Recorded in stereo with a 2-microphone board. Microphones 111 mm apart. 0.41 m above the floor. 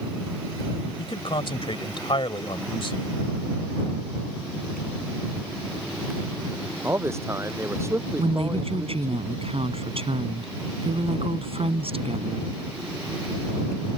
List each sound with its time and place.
1.0 s a man speaking: 55° left (ahead or behind)
6.8 s a man speaking: 25° right (ahead or behind)
8.2 s a woman speaking: 65° right (ahead or behind)